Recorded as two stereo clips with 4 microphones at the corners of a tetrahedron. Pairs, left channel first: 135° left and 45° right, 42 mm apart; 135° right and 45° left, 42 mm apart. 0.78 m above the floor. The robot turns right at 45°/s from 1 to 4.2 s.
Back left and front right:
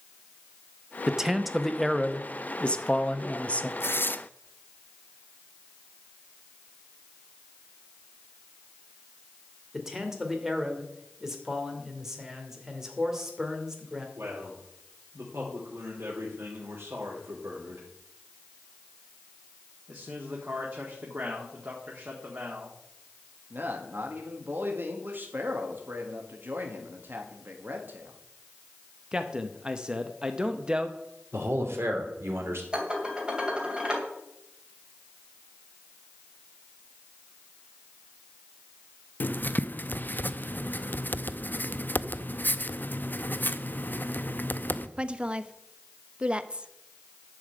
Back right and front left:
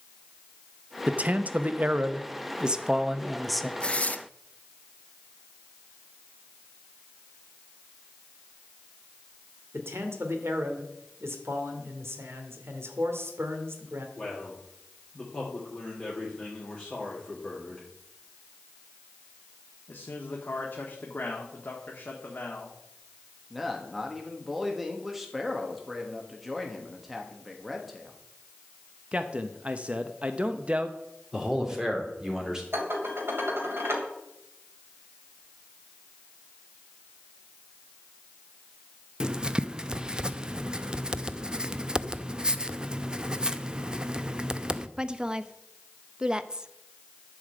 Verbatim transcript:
The tent of the Arab is fallen in the center. The tent of the Arab is fallen in the sands, and his horse spurns the ground. Well, the public learned everything and were sorry for Bernard. As soon as the car touched the ground, the doctor shut the valve. None, not even Bully the English Sparrow was brave enough to join him in attacking Big Redtail. Captain, I said, I don't doubt... The whole affair, you understand. Twenty-five bullets.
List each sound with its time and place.
1.1 s a man speaking: 25° left, 0.7 m; by 3.7 s 145° left, 0.7 m
3.8 s tearing paper: 160° left, 0.6 m; by 4.2 s 175° left, 0.6 m
9.7 s a man speaking: 35° left, 2 m
14.2 s a man speaking: 55° right, 3 m
19.9 s a man speaking: 90° right, 1.6 m
23.5 s a man speaking: 40° right, 1.5 m
29.1 s a man speaking: 15° left, 0.7 m
31.3 s a man speaking: 30° right, 2.5 m
32.7 s dishes clattering: 25° left, 2.5 m
39.2 s writing: 115° left, 0.5 m
45.0 s a woman speaking: 5° right, 0.6 m